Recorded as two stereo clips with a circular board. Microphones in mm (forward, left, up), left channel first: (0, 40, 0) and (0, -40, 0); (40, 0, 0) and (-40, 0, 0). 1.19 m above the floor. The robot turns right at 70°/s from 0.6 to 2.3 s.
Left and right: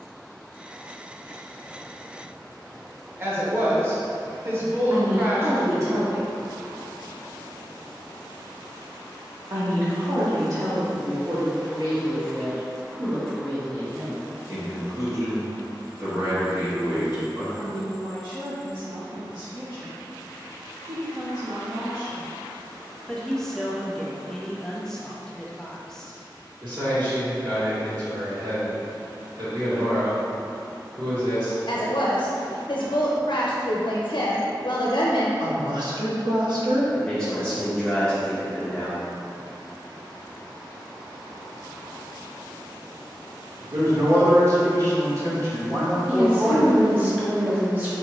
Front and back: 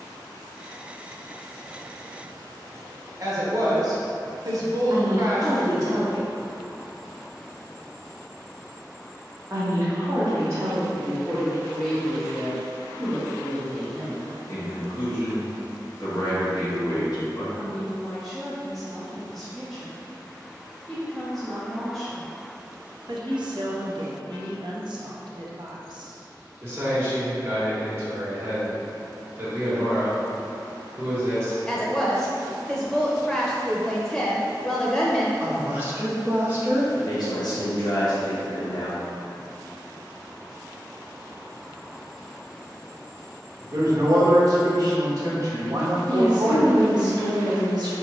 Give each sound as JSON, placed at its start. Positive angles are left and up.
{"t": 3.2, "sound": "a woman speaking", "azimuth_deg": -150, "distance_m": 1.3}
{"t": 4.9, "sound": "a woman speaking", "azimuth_deg": -135, "distance_m": 1.0}
{"t": 9.5, "sound": "a woman speaking", "azimuth_deg": -125, "distance_m": 1.3}
{"t": 11.0, "sound": "a woman speaking", "azimuth_deg": -90, "distance_m": 1.7}
{"t": 14.5, "sound": "a man speaking", "azimuth_deg": -40, "distance_m": 1.6}
{"t": 17.6, "sound": "a woman speaking", "azimuth_deg": -90, "distance_m": 0.8}
{"t": 23.1, "sound": "a woman speaking", "azimuth_deg": 175, "distance_m": 0.8}
{"t": 26.6, "sound": "a man speaking", "azimuth_deg": -125, "distance_m": 2.0}
{"t": 31.7, "sound": "a woman speaking", "azimuth_deg": 80, "distance_m": 0.5}
{"t": 35.4, "sound": "a woman speaking", "azimuth_deg": -115, "distance_m": 1.2}
{"t": 36.9, "sound": "a man speaking", "azimuth_deg": 10, "distance_m": 0.8}
{"t": 43.6, "sound": "a man speaking", "azimuth_deg": -140, "distance_m": 1.4}
{"t": 46.1, "sound": "a woman speaking", "azimuth_deg": -160, "distance_m": 1.6}